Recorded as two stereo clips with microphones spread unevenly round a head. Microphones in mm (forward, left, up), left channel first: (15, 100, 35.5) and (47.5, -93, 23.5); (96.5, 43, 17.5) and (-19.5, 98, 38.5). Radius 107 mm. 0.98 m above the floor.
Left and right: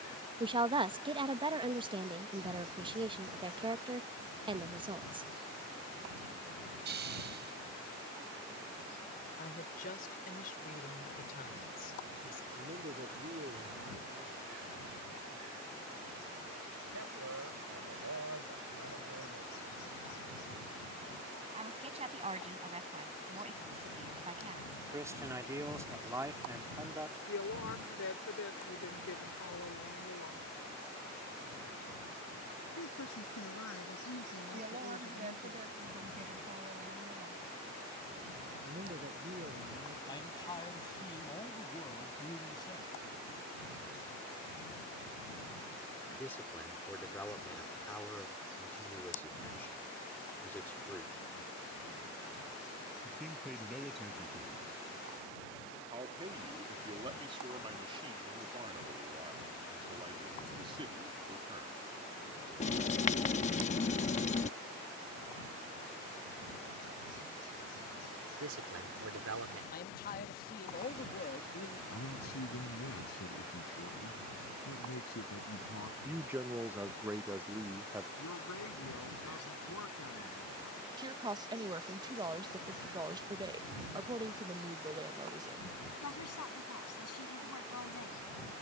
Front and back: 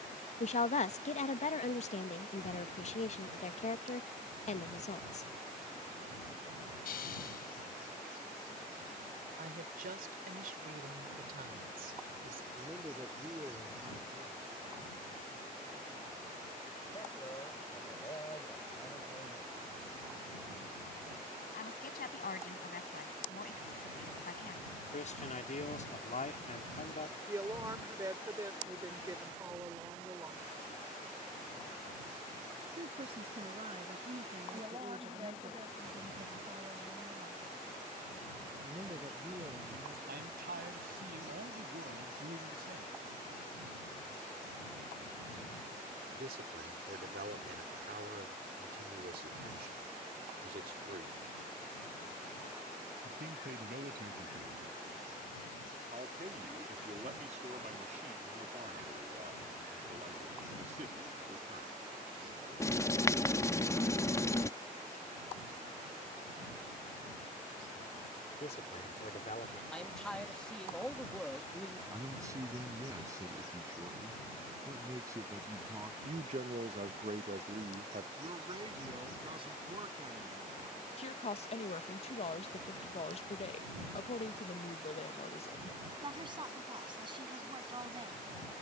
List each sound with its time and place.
0.4 s a woman speaking: 20° right
6.8 s a hiss: 45° right
9.4 s a woman speaking: 150° left
12.5 s a man speaking: 135° right
16.9 s a man speaking: 95° right
21.5 s a woman speaking: 20° right
24.9 s a man speaking: 5° right
27.3 s a woman speaking: 90° left
32.8 s a woman speaking: 115° left
34.5 s a woman speaking: 140° right
38.6 s a man speaking: 140° right
40.1 s a man speaking: 170° left
46.2 s a man speaking: straight behind
53.0 s a man speaking: 170° right
55.9 s a man speaking: 150° right
62.6 s writing: 45° left
68.4 s a man speaking: 80° right
69.7 s a man speaking: 55° left
71.9 s a man speaking: 90° left
76.0 s a man speaking: 160° right
78.2 s a man speaking: 105° left
81.0 s a woman speaking: 15° right
86.0 s a woman speaking: 105° left